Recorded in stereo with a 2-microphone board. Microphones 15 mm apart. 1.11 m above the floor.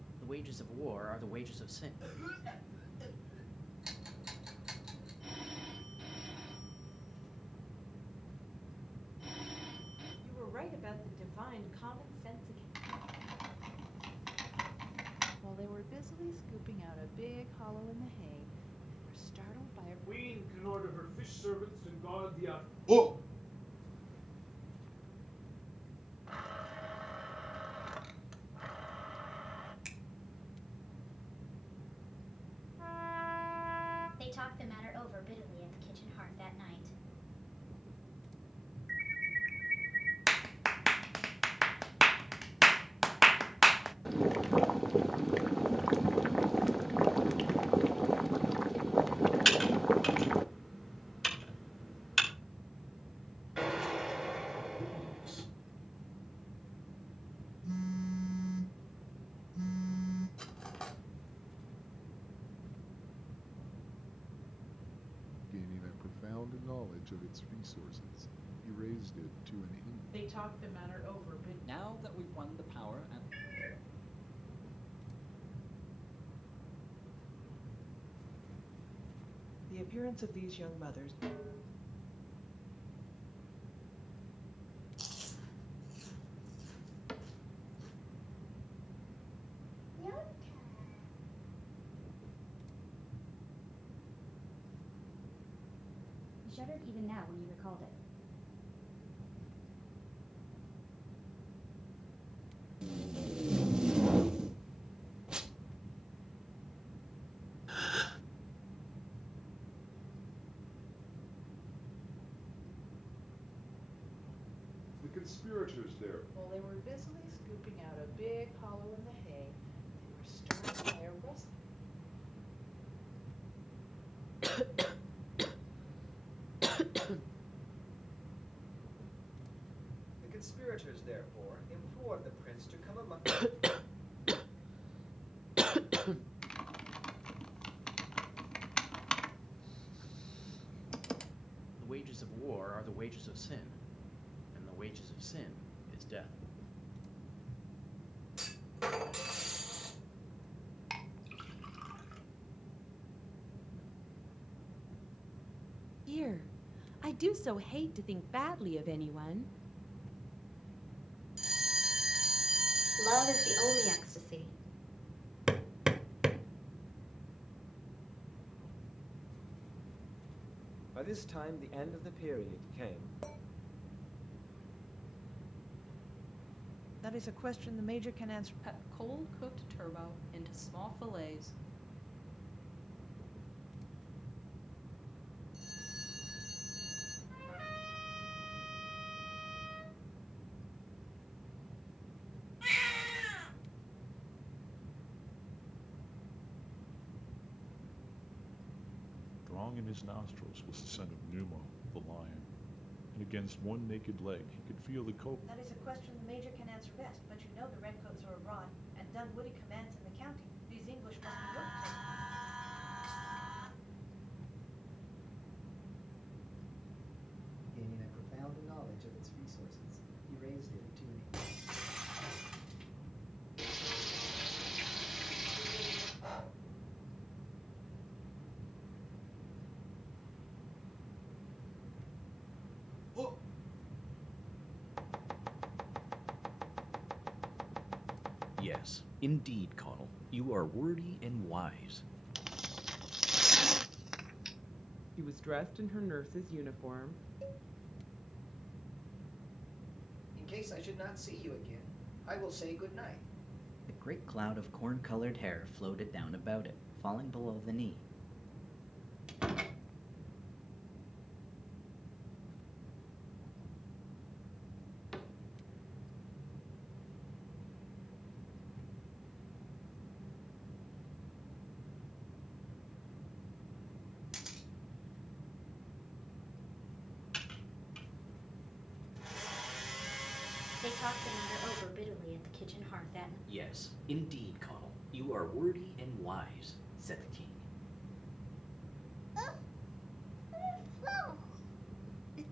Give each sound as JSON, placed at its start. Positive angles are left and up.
{"t": 0.2, "sound": "a man speaking", "side_deg": 5, "distance_m": 1.6}
{"t": 2.0, "sound": "a cough", "side_deg": 0, "distance_m": 7.0}
{"t": 3.8, "sound": "ticking", "side_deg": -45, "distance_m": 8.0}
{"t": 5.2, "sound": "a phone ringing", "side_deg": -15, "distance_m": 6.5}
{"t": 10.2, "sound": "a woman speaking", "side_deg": -55, "distance_m": 4.0}
{"t": 12.8, "sound": "typing on a keyboard", "side_deg": -20, "distance_m": 3.0}
{"t": 15.4, "sound": "a woman speaking", "side_deg": -65, "distance_m": 1.3}
{"t": 20.1, "sound": "a man speaking", "side_deg": -10, "distance_m": 4.0}
{"t": 22.9, "sound": "a shout", "side_deg": -70, "distance_m": 1.4}
{"t": 26.3, "sound": "a blender", "side_deg": -25, "distance_m": 1.2}
{"t": 29.9, "sound": "a finger snap", "side_deg": -35, "distance_m": 1.6}
{"t": 32.8, "sound": "a trumpet", "side_deg": -65, "distance_m": 1.4}
{"t": 34.2, "sound": "a woman speaking", "side_deg": 0, "distance_m": 7.5}
{"t": 38.9, "sound": "an alarm", "side_deg": -25, "distance_m": 1.2}
{"t": 40.3, "sound": "a clap", "side_deg": 0, "distance_m": 0.6}
{"t": 44.0, "sound": "boiling", "side_deg": 10, "distance_m": 0.6}
{"t": 49.5, "sound": "typing on a keyboard", "side_deg": 10, "distance_m": 3.5}
{"t": 53.6, "sound": "a drill", "side_deg": -45, "distance_m": 10.0}
{"t": 57.6, "sound": "a phone buzzing", "side_deg": -75, "distance_m": 3.0}
{"t": 60.4, "sound": "cutlery clinking", "side_deg": 55, "distance_m": 2.0}
{"t": 65.5, "sound": "a man speaking", "side_deg": -20, "distance_m": 0.5}
{"t": 70.1, "sound": "a woman speaking", "side_deg": -60, "distance_m": 5.0}
{"t": 71.7, "sound": "a man speaking", "side_deg": -10, "distance_m": 1.5}
{"t": 73.3, "sound": "a cat meowing", "side_deg": -35, "distance_m": 3.5}
{"t": 79.7, "sound": "a woman speaking", "side_deg": 70, "distance_m": 1.7}
{"t": 81.2, "sound": "a snare drum", "side_deg": -20, "distance_m": 6.5}
{"t": 85.0, "sound": "chewing", "side_deg": 10, "distance_m": 3.5}
{"t": 87.1, "sound": "a cupboard door", "side_deg": 70, "distance_m": 0.9}
{"t": 90.0, "sound": "a child speaking", "side_deg": 10, "distance_m": 3.5}
{"t": 96.5, "sound": "a woman speaking", "side_deg": -60, "distance_m": 1.3}
{"t": 102.8, "sound": "tape being pulled", "side_deg": -65, "distance_m": 1.3}
{"t": 107.7, "sound": "a gasp", "side_deg": -20, "distance_m": 0.5}
{"t": 115.0, "sound": "a man speaking", "side_deg": -20, "distance_m": 2.0}
{"t": 116.3, "sound": "a woman speaking", "side_deg": -25, "distance_m": 5.0}
{"t": 120.5, "sound": "writing", "side_deg": 30, "distance_m": 0.6}
{"t": 124.4, "sound": "a cough", "side_deg": 5, "distance_m": 0.8}
{"t": 130.2, "sound": "a man speaking", "side_deg": -35, "distance_m": 5.5}
{"t": 133.2, "sound": "a cough", "side_deg": -80, "distance_m": 0.6}
{"t": 136.4, "sound": "typing on a keyboard", "side_deg": 75, "distance_m": 0.9}
{"t": 141.8, "sound": "a man speaking", "side_deg": 35, "distance_m": 1.5}
{"t": 148.4, "sound": "a clunk", "side_deg": -35, "distance_m": 5.0}
{"t": 150.9, "sound": "a clink", "side_deg": 5, "distance_m": 2.0}
{"t": 156.1, "sound": "a woman speaking", "side_deg": -55, "distance_m": 0.8}
{"t": 161.4, "sound": "a bell", "side_deg": -40, "distance_m": 0.8}
{"t": 163.0, "sound": "a woman speaking", "side_deg": -40, "distance_m": 4.0}
{"t": 165.5, "sound": "hammering", "side_deg": -40, "distance_m": 1.0}
{"t": 170.9, "sound": "a man speaking", "side_deg": -5, "distance_m": 1.3}
{"t": 173.2, "sound": "a clink", "side_deg": 25, "distance_m": 1.1}
{"t": 177.0, "sound": "a woman speaking", "side_deg": -35, "distance_m": 0.7}
{"t": 178.6, "sound": "a woman speaking", "side_deg": 5, "distance_m": 1.5}
{"t": 185.5, "sound": "a bell", "side_deg": -55, "distance_m": 2.5}
{"t": 187.3, "sound": "a trumpet", "side_deg": -40, "distance_m": 7.5}
{"t": 192.6, "sound": "a baby crying", "side_deg": -5, "distance_m": 6.0}
{"t": 199.5, "sound": "a man speaking", "side_deg": 25, "distance_m": 0.7}
{"t": 205.5, "sound": "a woman speaking", "side_deg": -30, "distance_m": 6.5}
{"t": 211.2, "sound": "singing", "side_deg": -75, "distance_m": 3.0}
{"t": 217.7, "sound": "a man speaking", "side_deg": -5, "distance_m": 6.0}
{"t": 221.3, "sound": "breaking glass", "side_deg": -55, "distance_m": 4.5}
{"t": 223.6, "sound": "frying", "side_deg": -15, "distance_m": 9.5}
{"t": 226.2, "sound": "breathing", "side_deg": 0, "distance_m": 7.0}
{"t": 233.2, "sound": "a shout", "side_deg": -40, "distance_m": 2.0}
{"t": 235.0, "sound": "chopping", "side_deg": -10, "distance_m": 0.6}
{"t": 238.6, "sound": "a man speaking", "side_deg": 30, "distance_m": 0.6}
{"t": 242.3, "sound": "tearing paper", "side_deg": -25, "distance_m": 0.5}
{"t": 245.2, "sound": "a woman speaking", "side_deg": -85, "distance_m": 0.6}
{"t": 247.4, "sound": "a cowbell", "side_deg": -55, "distance_m": 1.0}
{"t": 250.3, "sound": "a man speaking", "side_deg": -5, "distance_m": 5.5}
{"t": 253.9, "sound": "a man speaking", "side_deg": 40, "distance_m": 1.4}
{"t": 259.3, "sound": "a door slam", "side_deg": -80, "distance_m": 1.6}
{"t": 265.1, "sound": "a cupboard door", "side_deg": 30, "distance_m": 1.4}
{"t": 274.3, "sound": "a camera shutter", "side_deg": -40, "distance_m": 3.5}
{"t": 277.3, "sound": "typing on a keyboard", "side_deg": 50, "distance_m": 3.5}
{"t": 279.1, "sound": "a blender", "side_deg": -10, "distance_m": 10.0}
{"t": 280.8, "sound": "a woman speaking", "side_deg": -45, "distance_m": 4.0}
{"t": 283.5, "sound": "a man speaking", "side_deg": 10, "distance_m": 3.5}
{"t": 289.4, "sound": "a child speaking", "side_deg": -55, "distance_m": 1.5}